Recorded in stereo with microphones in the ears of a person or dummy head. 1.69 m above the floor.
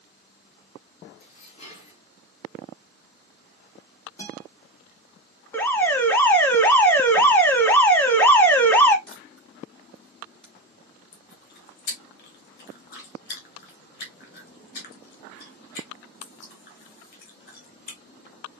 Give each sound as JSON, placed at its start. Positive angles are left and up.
{"t": 1.2, "sound": "dishes clattering", "side_deg": 30, "distance_m": 2.5}
{"t": 4.2, "sound": "a guitar", "side_deg": 15, "distance_m": 2.0}
{"t": 5.5, "sound": "an alarm", "side_deg": 10, "distance_m": 0.6}
{"t": 9.1, "sound": "a camera shutter", "side_deg": 10, "distance_m": 1.1}
{"t": 11.1, "sound": "chewing", "side_deg": 45, "distance_m": 1.9}